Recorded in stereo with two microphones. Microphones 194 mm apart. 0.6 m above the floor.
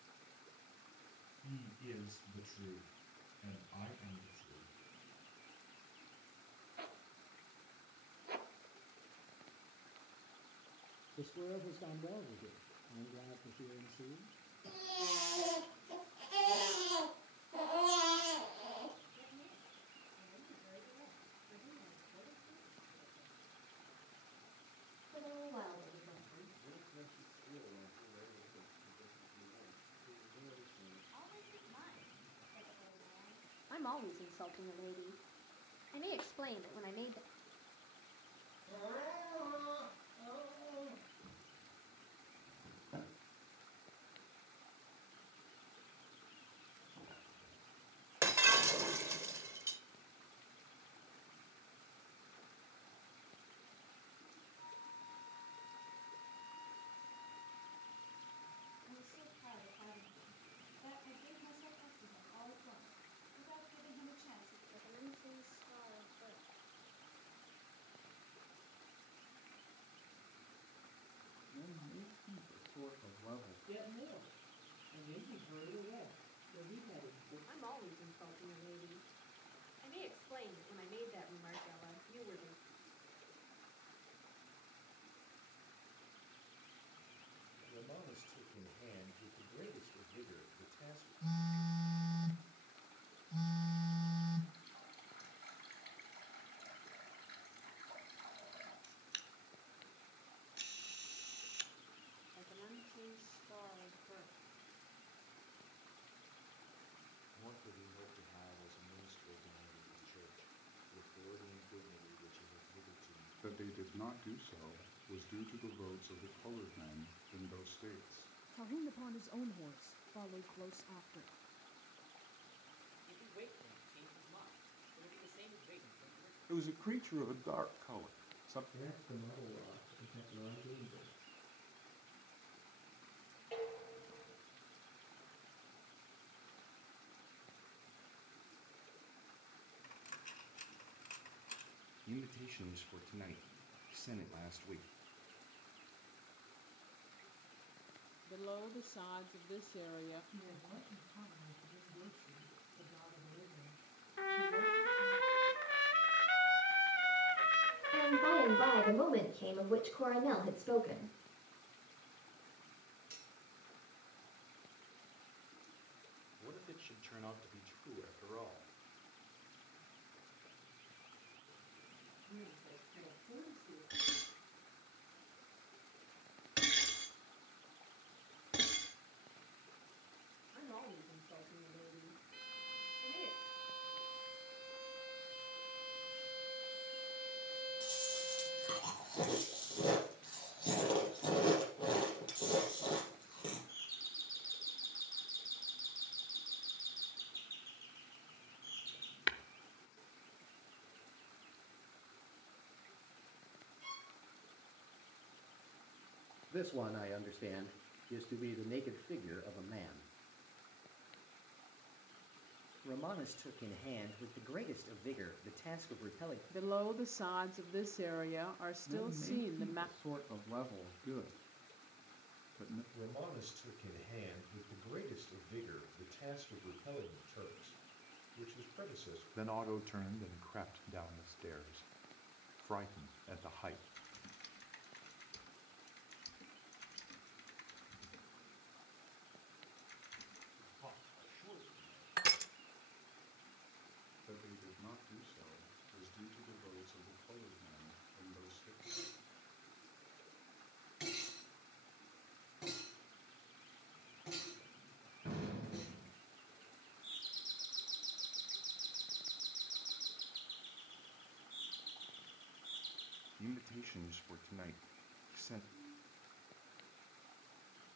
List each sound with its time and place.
1.4 s a man speaking: 40° left (ahead or behind), 5 m
6.8 s a zipper: 55° right (ahead or behind), 0.8 m
11.2 s a man speaking: 25° left (ahead or behind), 0.9 m
14.6 s a baby crying: 30° right (ahead or behind), 7 m
19.1 s a woman speaking: 5° right (ahead or behind), 7 m
25.1 s a woman speaking: 25° right (ahead or behind), 6 m
26.6 s a man speaking: 10° right (ahead or behind), 7.5 m
31.1 s a woman speaking: 10° right (ahead or behind), 4.5 m
33.7 s a woman speaking: 15° left (ahead or behind), 1.0 m
36.2 s a snare drum: 25° left (ahead or behind), 0.6 m
38.7 s crying: 20° left (ahead or behind), 6 m
41.2 s a drawer: 20° right (ahead or behind), 2.5 m
48.2 s breaking glass: 15° right (ahead or behind), 0.6 m
54.6 s a flute: 35° right (ahead or behind), 4 m
58.9 s a woman speaking: 30° left (ahead or behind), 5 m
64.7 s a woman speaking: 45° right (ahead or behind), 2 m
71.5 s a man speaking: 25° left (ahead or behind), 1.2 m
73.7 s a woman speaking: 35° right (ahead or behind), 7.5 m
77.5 s a woman speaking: 10° left (ahead or behind), 1.8 m
81.5 s a clap: 35° right (ahead or behind), 6 m
87.7 s a man speaking: 45° left (ahead or behind), 2 m
91.2 s a phone buzzing: 25° left (ahead or behind), 1.8 m
94.5 s a running tap: 50° right (ahead or behind), 3.5 m
98.8 s a camera shutter: 65° right (ahead or behind), 0.8 m
102.4 s a woman speaking: 5° left (ahead or behind), 1.5 m
107.3 s a man speaking: 35° left (ahead or behind), 1.8 m
113.4 s a man speaking: 10° left (ahead or behind), 1.3 m
118.5 s a woman speaking: 15° left (ahead or behind), 0.6 m
123.1 s a man speaking: 55° right (ahead or behind), 1.7 m
126.5 s a man speaking: 15° right (ahead or behind), 0.9 m
128.7 s a man speaking: 15° left (ahead or behind), 5.5 m
133.5 s dishes clattering: 5° left (ahead or behind), 7 m
139.8 s a dropped coin: 40° left (ahead or behind), 0.6 m
142.1 s a man speaking: 50° right (ahead or behind), 0.8 m
148.3 s a woman speaking: 25° left (ahead or behind), 0.6 m
150.3 s a woman speaking: 10° right (ahead or behind), 4 m
154.2 s a trumpet: 75° left (ahead or behind), 0.9 m
157.9 s a woman speaking: 10° left (ahead or behind), 6.5 m
163.1 s cutlery clinking: 50° right (ahead or behind), 0.9 m
166.4 s a man speaking: 5° right (ahead or behind), 1.7 m
172.3 s a woman speaking: 55° right (ahead or behind), 4.5 m
173.9 s dishes clattering: 75° right (ahead or behind), 1.0 m
180.5 s a woman speaking: 10° right (ahead or behind), 7 m
182.3 s a violin: 50° right (ahead or behind), 1.1 m
187.8 s chewing: 25° left (ahead or behind), 4.5 m
193.7 s a doorbell: 15° left (ahead or behind), 2.5 m
199.3 s tapping: 80° left, 0.5 m
203.8 s a violin: 40° right (ahead or behind), 1.2 m
206.5 s a man speaking: 10° right (ahead or behind), 1.2 m
212.8 s a man speaking: 10° left (ahead or behind), 1.1 m
216.5 s a woman speaking: 15° right (ahead or behind), 0.6 m
218.9 s a man speaking: 5° right (ahead or behind), 0.9 m
222.9 s a man speaking: 40° right (ahead or behind), 3.5 m
229.3 s a man speaking: 10° right (ahead or behind), 0.9 m
233.9 s typing on a keyboard: 60° left (ahead or behind), 0.8 m
240.6 s a man speaking: 10° right (ahead or behind), 5 m
242.2 s crushing: 55° right (ahead or behind), 0.6 m
244.3 s a man speaking: centre (ahead or behind), 2.5 m
248.8 s dishes clattering: 5° right (ahead or behind), 7.5 m
255.2 s an explosion: 60° right (ahead or behind), 3 m
257.0 s a doorbell: 40° right (ahead or behind), 3.5 m
263.4 s a man speaking: 15° right (ahead or behind), 0.7 m
265.7 s a ringtone: 80° left, 4.5 m